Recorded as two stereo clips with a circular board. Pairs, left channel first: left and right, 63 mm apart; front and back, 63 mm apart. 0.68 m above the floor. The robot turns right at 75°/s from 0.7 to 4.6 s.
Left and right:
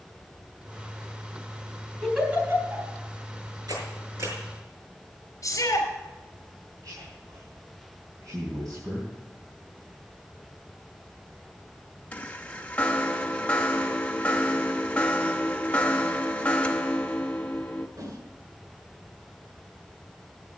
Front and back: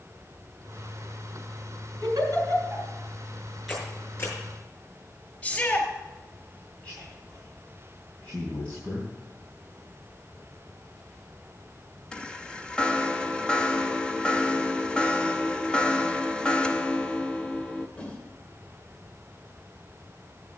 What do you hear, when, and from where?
2.0 s a giggle: 175° left, 4.5 m; by 2.9 s 125° right, 4.5 m
3.7 s a camera shutter: 90° right, 6.5 m; by 4.4 s 40° right, 6.5 m
5.4 s a shout: 65° left, 3 m
6.8 s a man speaking: 70° right, 4 m
12.1 s a chime: 55° left, 0.9 m
18.0 s a whoosh: 70° right, 2 m